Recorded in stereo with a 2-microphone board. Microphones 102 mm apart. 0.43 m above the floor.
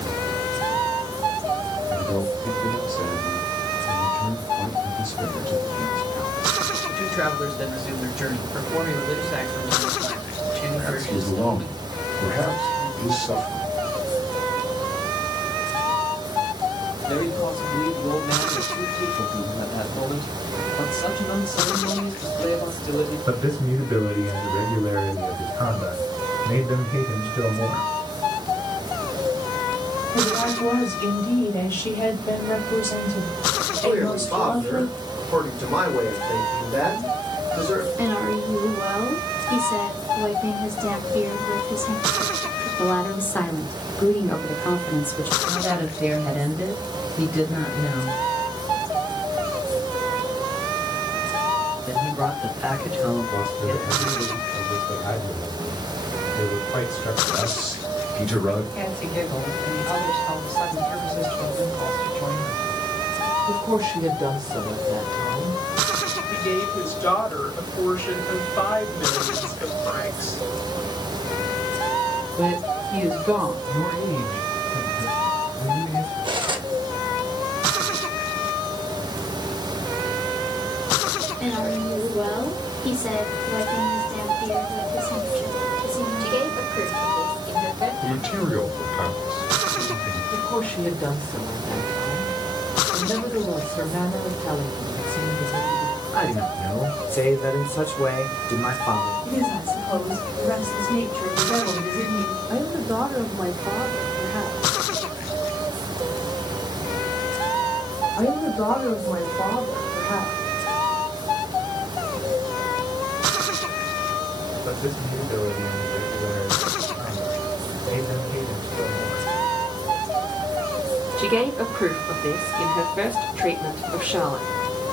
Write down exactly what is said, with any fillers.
Adult picked it up sadly and returned quite in despair to the king's palace. The two travelers then resumed their journey, performing religious acts from the climax, chanting virtues. He was alone. Perhaps he was suffering. Very possibly the old man was too teachable to him at that moment, but such an unceremonious display of hostility. But this mutability and irregularity of his conduct made them hate him still more. His wife was indeed as she had been represented. Clearly, father, according to my way of thinking, that deserved. And are you well? He said, wiping his damp beard with his handkerchief. The latter was silent, brooding over the confidence which how that affair had ended. He did not know. Then he brought the package home. Whilst there were every week of which they had with them, they were quite struck with us. Peter Rugg. Nancy giggled, and the others held sudden purposes to open calls to join her. Of course she had done so at that time. He gave his daughter a portion of five millions of francs. But he is gone. Your age. And are you well? He said, wiping his damp beard with his handkerchief. She gave a proof of this in her bed. The material for Paris. Of course she had done so at that time. And nevertheless, her manner of telling him seemed as if I do not know, save that in such way did my father. It is, I suppose, the restless nature of the devil that is in you. I am the daughter of my father, perhaps. I am the daughter of my father, perhaps. But this mutability and irregularity made them hate him still more. She gave a proof of this in her first treatment of Charlotte.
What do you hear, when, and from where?
1.9 s a man speaking: 25° left (ahead or behind), 1.6 m
6.9 s a man speaking: 5° right (ahead or behind), 1.3 m
10.8 s a man speaking: 5° right (ahead or behind), 2 m
17.1 s a man speaking: 60° left (ahead or behind), 1.8 m
23.3 s a man speaking: 50° right (ahead or behind), 2.5 m
30.1 s a woman speaking: 30° left (ahead or behind), 2 m
33.8 s a man speaking: 30° right (ahead or behind), 1.9 m
38.0 s a woman speaking: 25° right (ahead or behind), 0.9 m
42.8 s a woman speaking: 20° left (ahead or behind), 0.7 m
45.5 s a woman speaking: 20° right (ahead or behind), 2.5 m
51.9 s a man speaking: 10° right (ahead or behind), 0.8 m
53.3 s a man speaking: 45° left (ahead or behind), 2.5 m
57.2 s a man speaking: 5° right (ahead or behind), 1.5 m
58.7 s a woman speaking: 15° left (ahead or behind), 2 m
63.5 s a woman speaking: 45° right (ahead or behind), 1.1 m
66.3 s a woman speaking: 30° left (ahead or behind), 1.6 m
72.4 s a woman speaking: 15° right (ahead or behind), 1.2 m
73.7 s a man speaking: 50° left (ahead or behind), 2.5 m
76.2 s cutlery clinking: 55° right (ahead or behind), 0.6 m
81.4 s a woman speaking: 10° right (ahead or behind), 1.0 m
86.2 s a woman speaking: 50° right (ahead or behind), 1.1 m
88.0 s a man speaking: 10° right (ahead or behind), 1.2 m
90.3 s a woman speaking: 15° left (ahead or behind), 1.2 m
96.1 s a man speaking: 25° left (ahead or behind), 0.8 m
99.2 s a woman speaking: 25° left (ahead or behind), 1.5 m
102.5 s a woman speaking: 20° right (ahead or behind), 0.7 m
108.2 s a woman speaking: 30° left (ahead or behind), 1.4 m
114.7 s a man speaking: 45° right (ahead or behind), 2.5 m
121.2 s a woman speaking: 15° right (ahead or behind), 0.8 m